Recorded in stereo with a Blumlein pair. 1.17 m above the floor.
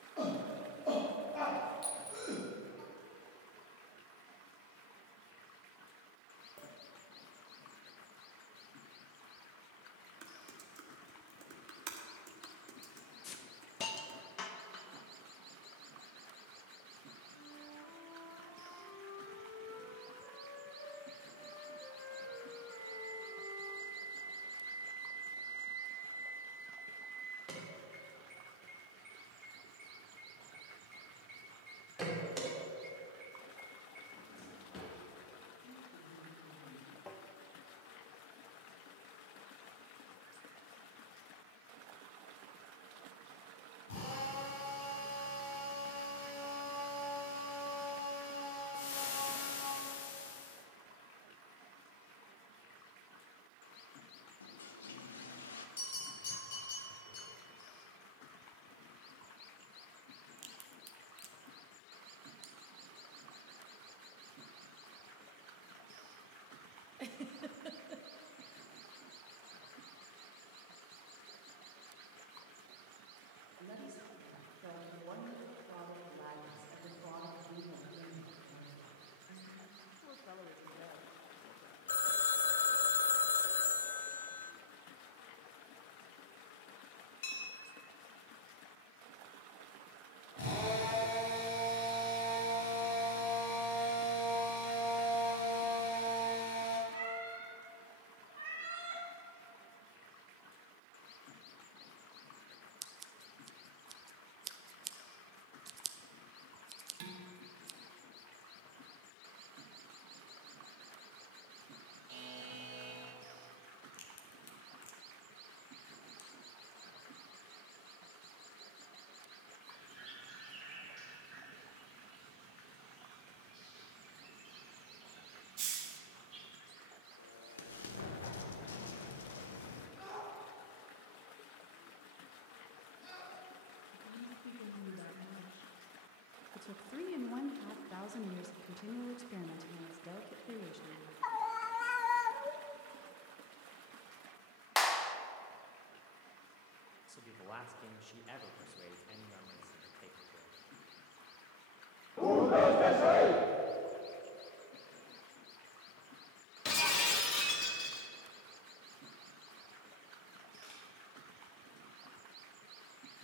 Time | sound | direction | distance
0.2 | a shout | 20° left | 4 m
1.8 | a clink | straight ahead | 3 m
6.6 | a clink | 40° right | 1.9 m
10.2 | typing on a keyboard | 35° right | 1.6 m
13.2 | a hiss | 35° left | 1.0 m
17.3 | a flute | 50° left | 2.5 m
22.7 | a flute | 55° right | 1.3 m
27.5 | an alarm | 5° right | 3 m
34.2 | a drawer | 10° left | 4 m
35.6 | a woman speaking | 50° left | 2.0 m
37.1 | tapping | 15° left | 0.8 m
43.9 | a drill | 60° left | 4.5 m
48.7 | frying | 55° left | 1.0 m
54.4 | a toilet flushing | 70° left | 0.7 m
55.8 | a bell | 55° left | 4.5 m
60.4 | a crack | 35° right | 1.1 m
67.0 | a giggle | 15° right | 0.9 m
73.6 | a woman speaking | 45° right | 2.5 m
79.9 | a woman speaking | 45° left | 0.7 m
81.9 | a phone ringing | 65° left | 0.6 m
87.2 | a bell | 55° left | 1.6 m
90.4 | a drill | 55° left | 3.5 m
96.9 | a cat meowing | 65° right | 2.5 m
102.8 | scissors | 25° right | 0.6 m
107.0 | dishes clattering | 45° right | 1.8 m
112.1 | a buzzer | 55° right | 1.3 m
113.9 | a crack | 55° left | 1.1 m
119.7 | a bird | 20° right | 4 m
125.6 | a hiss | 40° right | 1.2 m
127.2 | an explosion | 65° left | 0.7 m
130.0 | a shout | 5° left | 4.5 m
133.9 | a woman speaking | 65° left | 0.6 m
136.6 | a woman speaking | 20° left | 0.9 m
141.2 | a scream | 25° left | 0.6 m
144.8 | a clap | 10° left | 0.8 m
147.1 | a man speaking | 5° left | 1.3 m
152.2 | a shout | 20° left | 0.8 m
156.7 | breaking glass | 35° left | 1.5 m
160.6 | a camera shutter | 30° left | 3 m